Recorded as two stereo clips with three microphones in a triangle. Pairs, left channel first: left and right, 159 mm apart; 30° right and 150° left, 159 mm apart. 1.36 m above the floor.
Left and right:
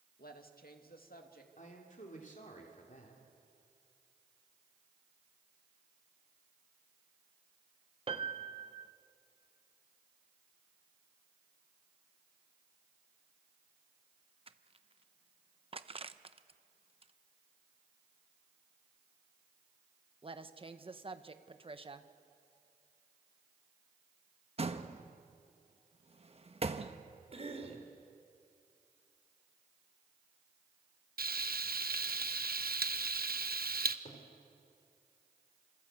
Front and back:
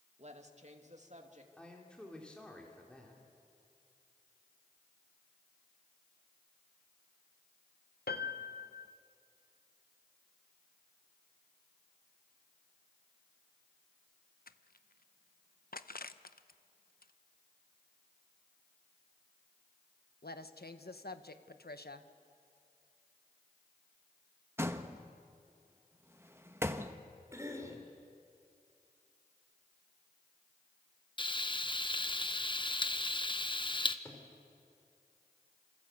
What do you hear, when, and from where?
0.2 s a woman speaking: 105° left, 2 m; by 1.5 s 110° left, 2.5 m
1.6 s a man speaking: 55° left, 3 m
8.1 s a piano: 35° right, 1.0 m
14.5 s crushing: 40° right, 0.7 m
20.2 s a woman speaking: 35° right, 1.3 m
24.6 s a door slam: 135° right, 1.1 m
27.3 s a cough: 140° right, 4.5 m
31.2 s frying: 90° right, 1.0 m
34.0 s a cupboard door: 45° left, 4 m